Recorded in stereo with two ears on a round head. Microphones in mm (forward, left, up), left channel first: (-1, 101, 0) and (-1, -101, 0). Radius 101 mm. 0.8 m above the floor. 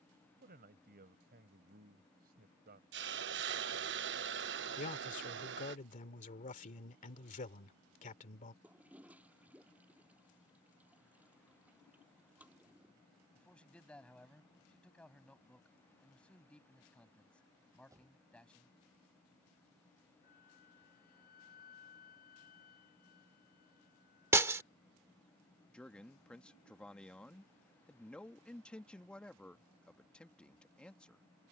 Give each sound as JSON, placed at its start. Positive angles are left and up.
{"t": 0.4, "sound": "a man speaking", "side_deg": -45}
{"t": 2.9, "sound": "a hiss", "side_deg": -50}
{"t": 4.8, "sound": "a man speaking", "side_deg": 35}
{"t": 8.6, "sound": "a toilet flushing", "side_deg": -5}
{"t": 13.3, "sound": "a man speaking", "side_deg": 5}
{"t": 17.9, "sound": "a door slam", "side_deg": -15}
{"t": 20.2, "sound": "a flute", "side_deg": 40}
{"t": 24.3, "sound": "breaking glass", "side_deg": -10}
{"t": 25.7, "sound": "a man speaking", "side_deg": 5}